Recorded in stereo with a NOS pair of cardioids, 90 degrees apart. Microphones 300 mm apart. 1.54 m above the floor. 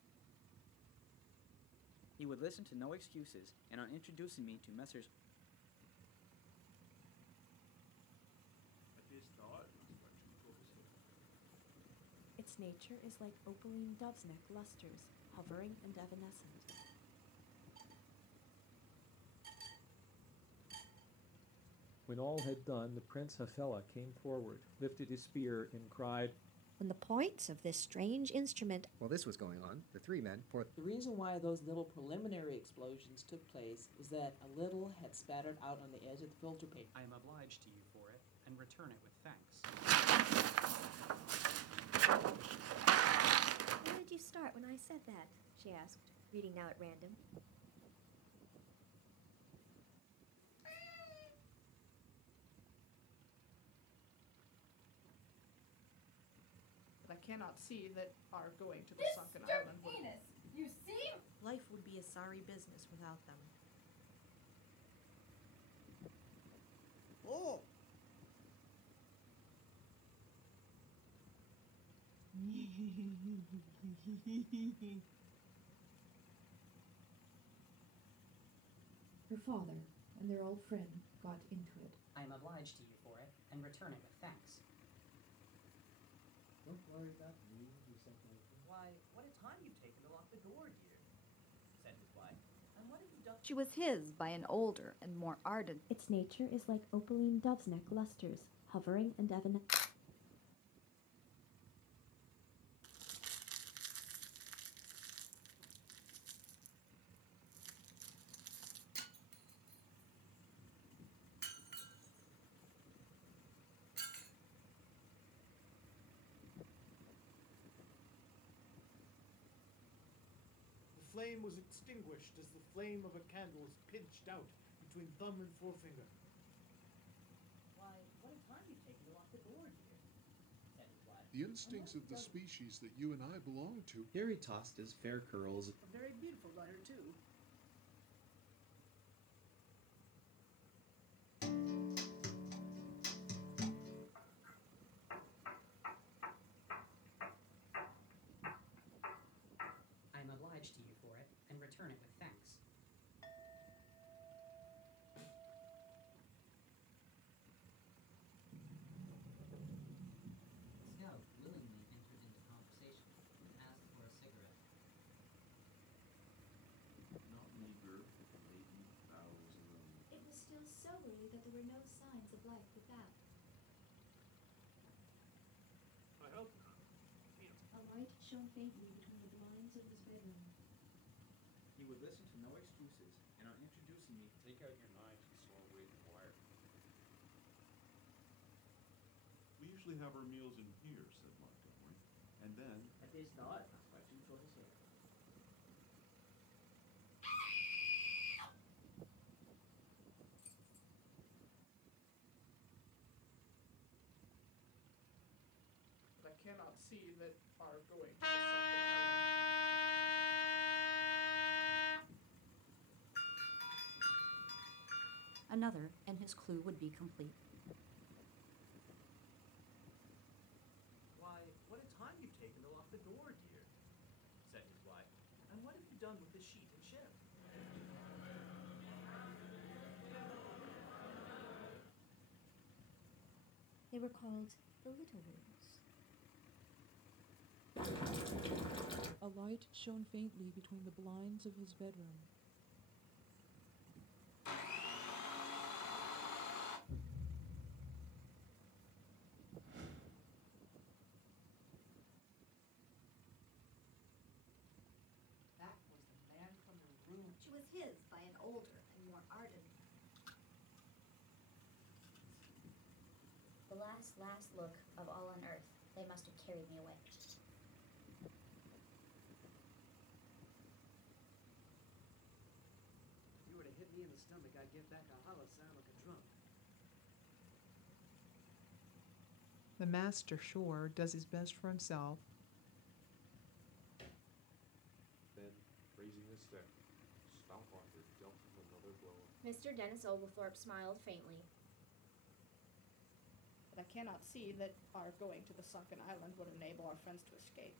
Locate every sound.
2.2 s a man speaking: 50° left, 0.6 m
9.0 s a man speaking: 60° left, 1.8 m
12.4 s a woman speaking: 65° left, 0.8 m
16.7 s cutlery clinking: 30° right, 2.5 m
22.1 s a man speaking: 10° left, 0.5 m
26.8 s a woman speaking: 25° right, 0.5 m
29.0 s a man speaking: 50° right, 0.5 m
30.8 s a woman speaking: 20° left, 1.3 m
36.9 s a man speaking: 55° right, 1.2 m
39.6 s tearing paper: 55° right, 0.6 m
43.8 s a woman speaking: 60° right, 0.9 m
50.4 s a cat meowing: 70° left, 3 m
57.0 s a woman speaking: 60° left, 1.6 m
59.0 s a shout: 25° left, 3.5 m
61.4 s a woman speaking: 45° left, 1.0 m
67.2 s a man speaking: 25° left, 1.2 m
72.3 s laughter: 25° right, 1.0 m
79.3 s a woman speaking: 30° right, 1.6 m
82.2 s a man speaking: 15° left, 3.5 m
86.7 s a man speaking: 35° left, 1.7 m
88.6 s a man speaking: 60° right, 1.9 m
93.4 s a woman speaking: 5° left, 0.7 m
95.9 s a woman speaking: 55° left, 0.6 m
99.7 s a camera shutter: 60° left, 0.9 m
102.8 s crumpling: 55° right, 1.1 m
109.0 s breaking glass: 35° right, 2.5 m
121.0 s a man speaking: 30° left, 1.8 m
127.7 s a man speaking: 20° left, 3 m
131.3 s a man speaking: 35° right, 1.0 m
134.1 s a man speaking: 30° right, 0.9 m
135.8 s a man speaking: 45° right, 1.7 m
141.4 s a guitar: 35° left, 4.5 m
144.2 s hammering: 60° left, 4 m
150.1 s a man speaking: 30° left, 3.5 m
153.2 s a clink: 10° left, 3.5 m
155.2 s a snare drum: 40° left, 3 m
158.5 s a sliding door: 30° right, 1.8 m
160.8 s a man speaking: 55° left, 7 m
167.2 s a man speaking: 50° left, 6.5 m
170.1 s a woman speaking: 50° left, 2.5 m
176.2 s a woman speaking: 65° right, 1.8 m
177.7 s a woman speaking: 45° left, 5.5 m
181.8 s a man speaking: 40° left, 3.5 m
184.4 s a man speaking: 5° right, 3.5 m
189.6 s a man speaking: 55° left, 2 m
193.0 s a man speaking: 50° left, 2 m
197.2 s a scream: 25° left, 1.5 m
200.4 s keys jangling: 60° left, 5 m
206.2 s a woman speaking: 50° left, 3 m
208.2 s a trumpet: 55° left, 2 m
213.2 s a doorbell: 35° left, 3.5 m
215.5 s a woman speaking: 60° right, 0.9 m
221.2 s a man speaking: 50° left, 2.5 m
227.4 s a microwave: 45° left, 1.0 m
233.9 s a woman speaking: 25° left, 1.0 m
237.8 s boiling: 15° left, 5 m
239.2 s a woman speaking: 20° right, 0.5 m
244.4 s a blender: 70° left, 2 m
246.9 s a thud: 45° left, 4 m
249.5 s a whoosh: 40° right, 2.5 m
255.6 s a woman speaking: 50° left, 6 m
257.4 s a woman speaking: 55° left, 6.5 m
259.8 s chewing: 45° left, 6.5 m
263.7 s a woman speaking: 15° left, 3.5 m
267.1 s a bird: 60° left, 5.5 m
273.4 s a man speaking: 50° left, 1.9 m
279.8 s a woman speaking: 65° left, 0.7 m
284.0 s a thud: 20° left, 3.5 m
285.4 s a man speaking: 5° right, 2.0 m
289.4 s a woman speaking: 65° right, 1.7 m
293.7 s a woman speaking: 25° left, 1.5 m